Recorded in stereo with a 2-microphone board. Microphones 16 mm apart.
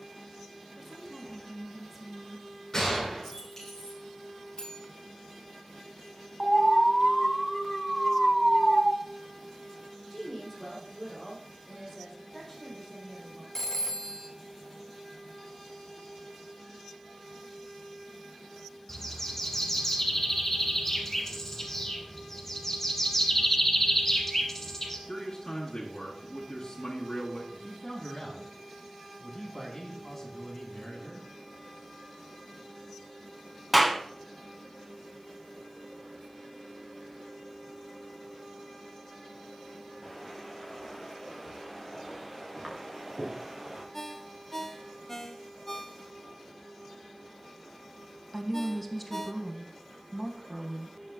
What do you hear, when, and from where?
0.8 s a woman speaking: 5° right (ahead or behind), 1.3 m
2.7 s a gunshot: 20° left (ahead or behind), 6 m
4.6 s a bell: 65° left (ahead or behind), 3 m
6.4 s an alarm: 25° left (ahead or behind), 1.9 m
10.1 s a woman speaking: 5° left (ahead or behind), 6 m
13.6 s a phone ringing: 25° left (ahead or behind), 0.9 m
18.9 s a bird: 25° left (ahead or behind), 1.5 m
25.1 s a man speaking: 55° left (ahead or behind), 2 m
27.5 s a man speaking: 25° left (ahead or behind), 1.6 m
33.7 s a clap: 5° left (ahead or behind), 1.0 m
40.0 s footsteps: centre (ahead or behind), 4.5 m; by 43.8 s 30° right (ahead or behind), 2.5 m
43.9 s a ringtone: 25° left (ahead or behind), 0.5 m
48.3 s a woman speaking: 10° left (ahead or behind), 1.1 m